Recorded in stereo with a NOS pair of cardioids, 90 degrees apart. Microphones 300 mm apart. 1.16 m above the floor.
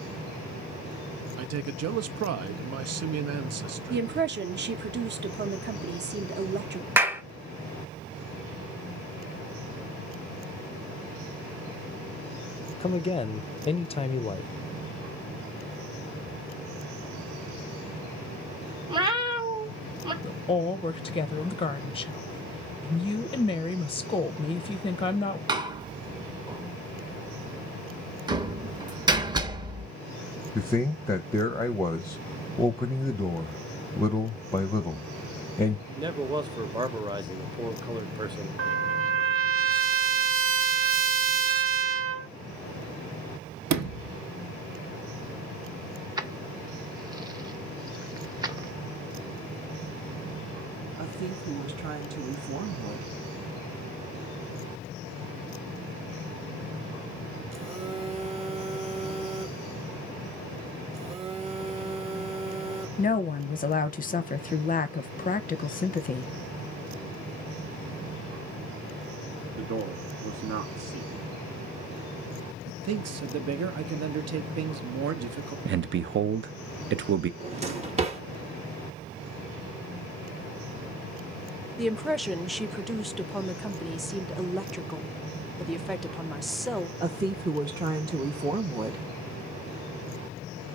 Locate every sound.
1.4 s a man speaking: 60° right, 0.7 m
3.9 s a woman speaking: 35° right, 0.9 m
7.0 s a clap: 5° right, 0.8 m
12.8 s a man speaking: 20° left, 0.5 m
18.9 s a cat meowing: 15° right, 1.1 m
20.2 s a woman speaking: 20° left, 0.6 m
25.5 s a door slam: 15° right, 0.8 m
30.6 s a man speaking: 10° left, 0.7 m
35.9 s a man speaking: 15° right, 0.9 m
38.6 s a trumpet: 50° right, 1.0 m
43.7 s a sliding door: 70° right, 1.0 m
46.2 s keys jangling: 15° right, 0.7 m
51.0 s a woman speaking: 65° right, 1.3 m
57.5 s a phone buzzing: 20° right, 1.2 m
63.0 s a woman speaking: 30° left, 0.7 m
69.5 s a man speaking: 55° right, 0.9 m
72.7 s a man speaking: 55° right, 0.8 m
75.7 s a man speaking: 40° right, 0.6 m
77.4 s a drawer: 20° right, 1.0 m
81.8 s a woman speaking: straight ahead, 0.6 m
87.0 s a woman speaking: 15° right, 0.7 m